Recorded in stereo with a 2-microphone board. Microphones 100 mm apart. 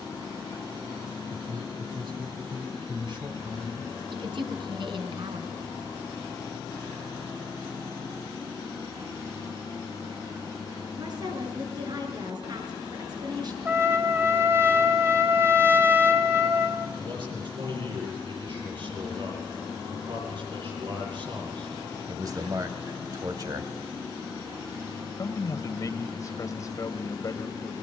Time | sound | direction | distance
1.3 | a man speaking | 55° right (ahead or behind) | 1.7 m
4.1 | a woman speaking | 55° right (ahead or behind) | 2.5 m
11.0 | a woman speaking | 45° right (ahead or behind) | 5 m
13.7 | a trumpet | 20° right (ahead or behind) | 1.2 m
17.0 | a man speaking | 50° right (ahead or behind) | 10 m
22.1 | a man speaking | 40° right (ahead or behind) | 1.6 m
25.2 | a man speaking | 35° left (ahead or behind) | 1.8 m